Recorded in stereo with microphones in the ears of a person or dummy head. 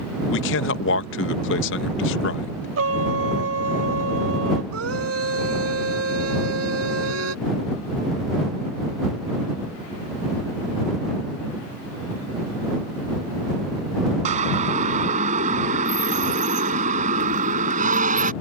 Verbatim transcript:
We cannot walk to the place I have described.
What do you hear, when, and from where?
0.3 s a man speaking: 65° left (ahead or behind)
2.8 s a trumpet: 80° right
4.7 s a scream: 90° right
14.2 s a siren: 40° right (ahead or behind); by 18.3 s 45° right (ahead or behind)